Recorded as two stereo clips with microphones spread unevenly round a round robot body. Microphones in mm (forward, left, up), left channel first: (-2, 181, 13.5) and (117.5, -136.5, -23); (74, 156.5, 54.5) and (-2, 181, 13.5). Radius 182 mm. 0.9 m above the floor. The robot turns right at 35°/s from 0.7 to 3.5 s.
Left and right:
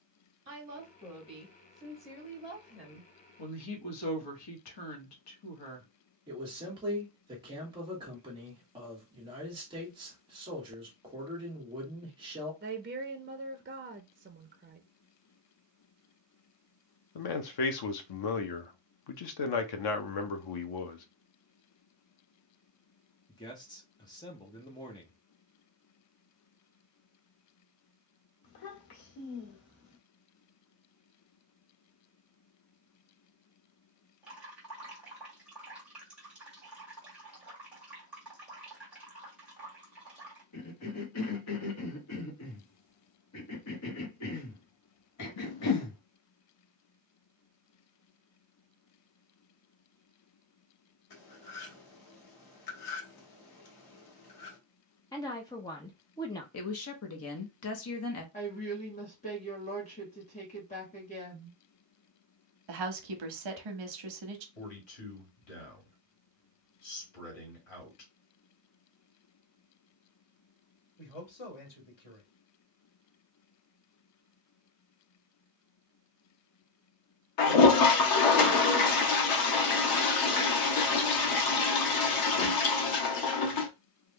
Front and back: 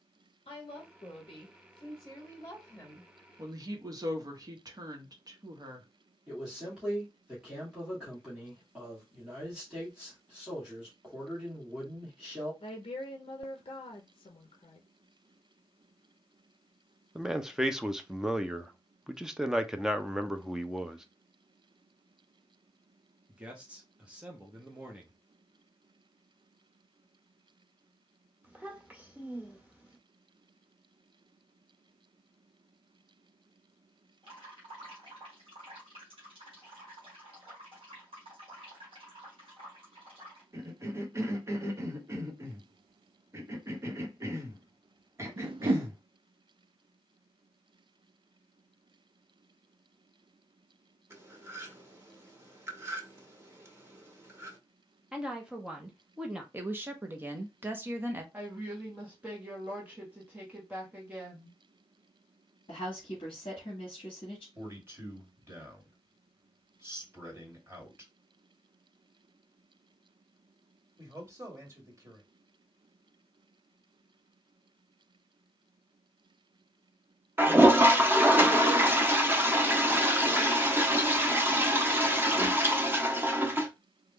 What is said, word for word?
I love Willoughby, sincerely love him. When the heat was over, he turned to her. It was simply the camp of a company of United States soldiers quartered in wooden shell. Iberian Mother of God, someone cried. The man's face was familiar, but just then I could not remember who he was. Guests assembled in the morning. Puppy. And I, for one, would not. It was Shepherd again, dustier than ever. I really must beg your lordship to take it back again. The housekeeper set her mistress in a chair. Forty-two down, spreading out. We hope so, answered the curate.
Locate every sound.
0.5 s a woman speaking: 20° right, 1.8 m; by 3.1 s 65° left, 1.8 m
3.4 s a woman speaking: 135° left, 1.1 m; by 5.9 s 140° left, 1.1 m
6.3 s a man speaking: 140° right, 1.5 m
12.6 s a woman speaking: 30° right, 0.5 m
17.1 s a man speaking: 90° left, 0.7 m
23.3 s a man speaking: 170° right, 0.6 m
28.4 s a child speaking: 85° left, 1.6 m
34.2 s dripping: 160° right, 1.3 m
40.5 s a cough: 155° left, 1.2 m
45.4 s a whoosh: 140° left, 0.5 m
51.1 s cutlery clinking: 100° left, 1.7 m
55.1 s a woman speaking: 170° right, 0.6 m
56.5 s a woman speaking: 155° left, 0.7 m
58.3 s a woman speaking: straight behind, 1.1 m
62.7 s a woman speaking: 75° right, 1.1 m
64.5 s a man speaking: 115° left, 2 m
71.0 s a man speaking: 115° left, 1.9 m
77.4 s a toilet flushing: 90° left, 0.9 m